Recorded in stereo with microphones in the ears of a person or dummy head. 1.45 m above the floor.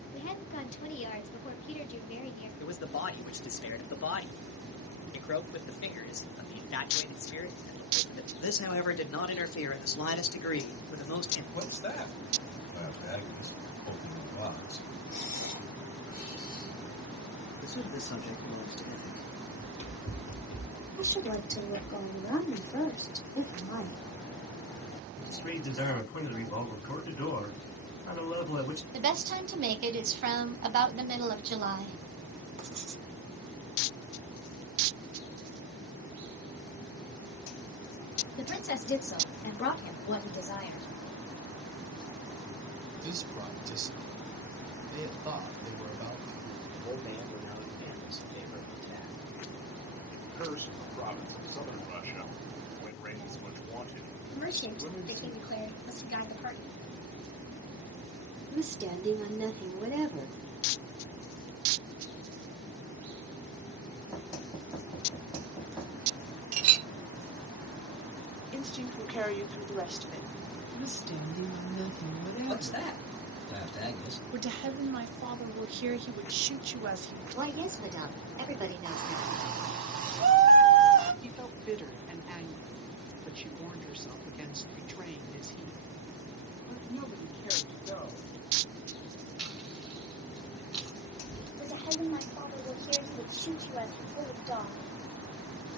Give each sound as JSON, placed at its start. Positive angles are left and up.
{"t": 0.1, "sound": "a woman speaking", "side_deg": 40, "distance_m": 0.7}
{"t": 2.6, "sound": "a man speaking", "side_deg": 65, "distance_m": 0.6}
{"t": 8.4, "sound": "a man speaking", "side_deg": 75, "distance_m": 0.7}
{"t": 11.5, "sound": "a man speaking", "side_deg": 45, "distance_m": 2.5}
{"t": 15.1, "sound": "breathing", "side_deg": 85, "distance_m": 1.3}
{"t": 17.6, "sound": "a man speaking", "side_deg": 55, "distance_m": 1.0}
{"t": 19.6, "sound": "running footsteps", "side_deg": 40, "distance_m": 2.0}
{"t": 21.0, "sound": "a woman speaking", "side_deg": 20, "distance_m": 1.1}
{"t": 25.2, "sound": "a man speaking", "side_deg": 45, "distance_m": 1.8}
{"t": 28.9, "sound": "a woman speaking", "side_deg": -45, "distance_m": 0.6}
{"t": 32.6, "sound": "writing", "side_deg": -30, "distance_m": 1.1}
{"t": 38.4, "sound": "a woman speaking", "side_deg": 55, "distance_m": 1.3}
{"t": 43.0, "sound": "a man speaking", "side_deg": -20, "distance_m": 0.9}
{"t": 46.8, "sound": "a man speaking", "side_deg": 25, "distance_m": 1.8}
{"t": 50.1, "sound": "a man speaking", "side_deg": 15, "distance_m": 1.0}
{"t": 54.3, "sound": "a woman speaking", "side_deg": 55, "distance_m": 2.0}
{"t": 58.5, "sound": "a woman speaking", "side_deg": -5, "distance_m": 0.6}
{"t": 64.1, "sound": "knocking", "side_deg": 5, "distance_m": 1.7}
{"t": 66.5, "sound": "a clink", "side_deg": -35, "distance_m": 0.5}
{"t": 68.5, "sound": "a woman speaking", "side_deg": 0, "distance_m": 0.7}
{"t": 70.7, "sound": "a woman speaking", "side_deg": 40, "distance_m": 2.0}
{"t": 72.5, "sound": "a man speaking", "side_deg": 35, "distance_m": 2.0}
{"t": 74.3, "sound": "a woman speaking", "side_deg": -60, "distance_m": 0.5}
{"t": 77.3, "sound": "a woman speaking", "side_deg": -20, "distance_m": 0.7}
{"t": 78.8, "sound": "a shout", "side_deg": -45, "distance_m": 0.9}
{"t": 81.2, "sound": "a woman speaking", "side_deg": 5, "distance_m": 0.7}
{"t": 86.5, "sound": "a woman speaking", "side_deg": 25, "distance_m": 1.7}
{"t": 89.4, "sound": "chewing", "side_deg": 0, "distance_m": 1.8}
{"t": 91.6, "sound": "a woman speaking", "side_deg": 25, "distance_m": 1.8}